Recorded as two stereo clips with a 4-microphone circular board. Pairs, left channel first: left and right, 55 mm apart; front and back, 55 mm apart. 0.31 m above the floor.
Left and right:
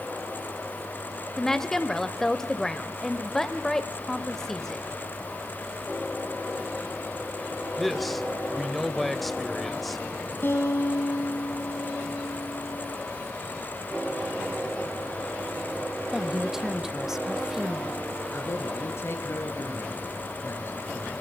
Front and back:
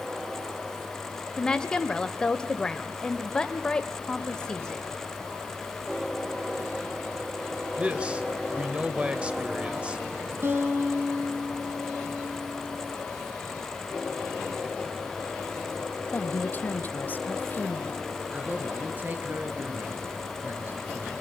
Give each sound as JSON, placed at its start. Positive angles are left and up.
{"t": 1.4, "sound": "a woman speaking", "azimuth_deg": 35, "distance_m": 1.0}
{"t": 7.8, "sound": "a man speaking", "azimuth_deg": 175, "distance_m": 1.2}
{"t": 10.4, "sound": "a guitar", "azimuth_deg": 140, "distance_m": 5.5}
{"t": 16.1, "sound": "a woman speaking", "azimuth_deg": -10, "distance_m": 1.0}
{"t": 18.3, "sound": "a man speaking", "azimuth_deg": 130, "distance_m": 4.5}